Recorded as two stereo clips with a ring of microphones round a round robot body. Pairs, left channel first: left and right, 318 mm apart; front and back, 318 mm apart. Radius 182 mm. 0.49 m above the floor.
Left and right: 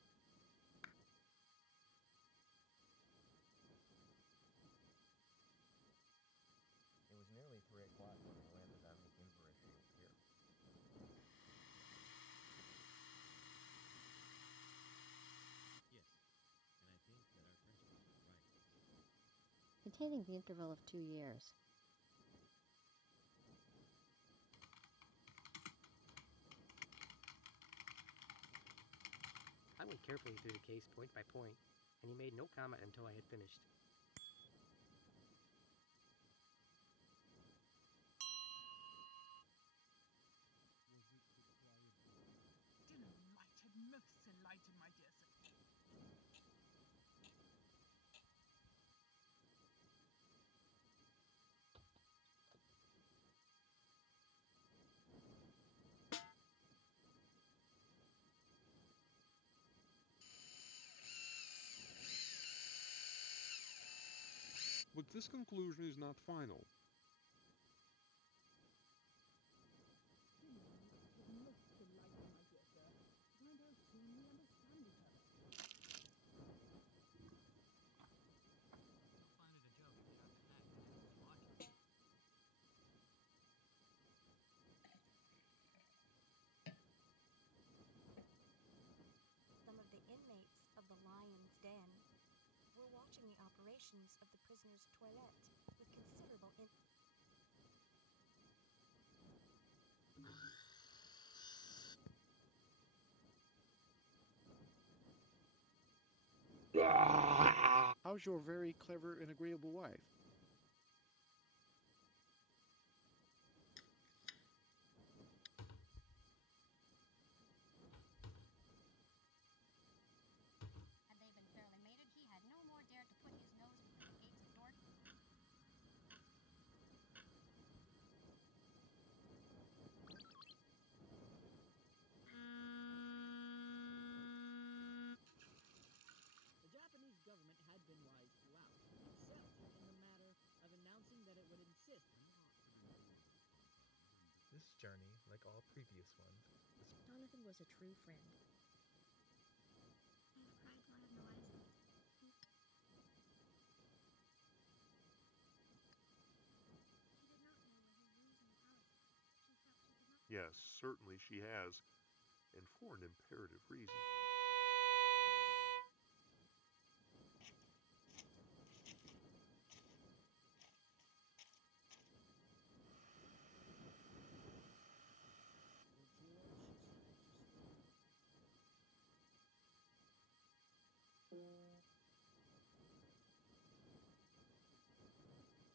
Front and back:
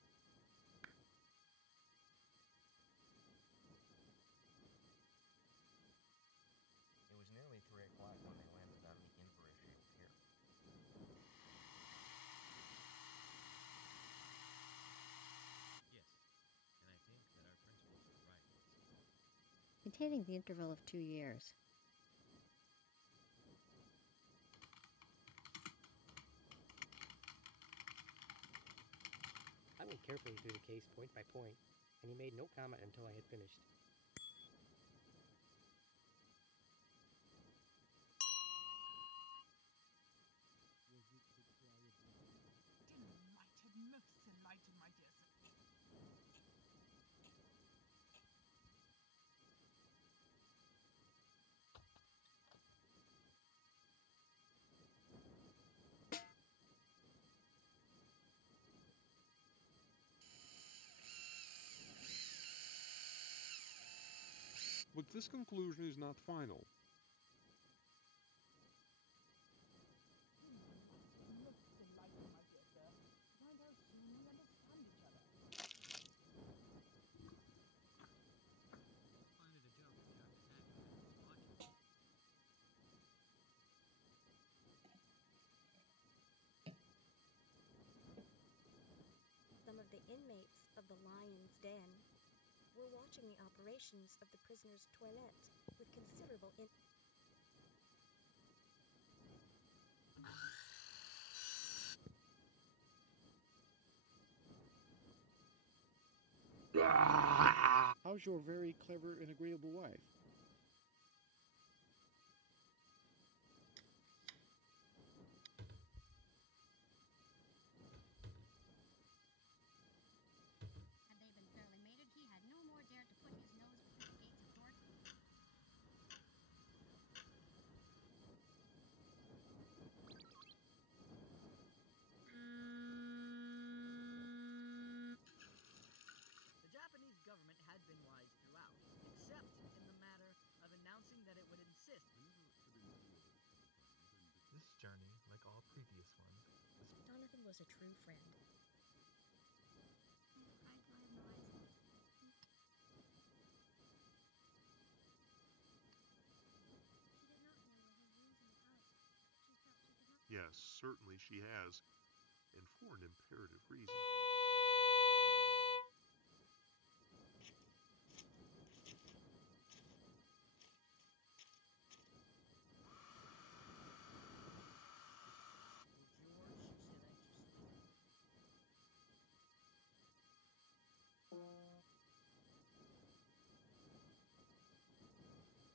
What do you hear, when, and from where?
0.8 s a clap: 125° left
7.1 s a man speaking: 10° left
11.2 s a hair dryer: 35° left
15.9 s a man speaking: 20° left
19.9 s a woman speaking: 25° right
24.5 s typing on a keyboard: 45° left
29.8 s a man speaking: 120° left
34.2 s a bicycle bell: 60° right
38.2 s a bell: 35° right
40.9 s a man speaking: 115° left
42.9 s a woman speaking: 135° left
45.4 s ticking: 85° left
51.7 s a squeak: 15° right
56.1 s a snare drum: 55° left
60.2 s a drill: 130° left
64.9 s a man speaking: 45° left
70.4 s a woman speaking: 25° left
75.5 s crumpling: 90° right
77.1 s footsteps: 30° right; by 78.9 s 50° right
79.2 s a man speaking: 60° left
81.6 s a snare drum: 155° left
84.8 s a clink: 105° left
89.7 s a woman speaking: 55° right
95.7 s a thud: 70° right
100.2 s sawing: 10° left
102.1 s a thud: 110° left
106.7 s a scream: 155° right
108.0 s a man speaking: straight behind
113.8 s a camera shutter: 140° left
115.6 s a cupboard door: 125° left
121.1 s a woman speaking: 55° left
123.9 s ticking: 5° right
130.1 s a ringtone: 135° left
132.3 s a violin: 120° left
135.3 s a running tap: 50° right
136.6 s a man speaking: 15° right
142.1 s a man speaking: 60° left
144.5 s a man speaking: 145° left
147.1 s a woman speaking: straight ahead
150.3 s a woman speaking: 135° left
152.4 s a clink: 145° left
157.2 s a woman speaking: 40° left
160.3 s a man speaking: 170° left
163.9 s a violin: 75° right
167.4 s scissors: 55° left
172.8 s a hair dryer: 20° right
175.9 s a man speaking: 20° right
181.3 s a piano: 25° right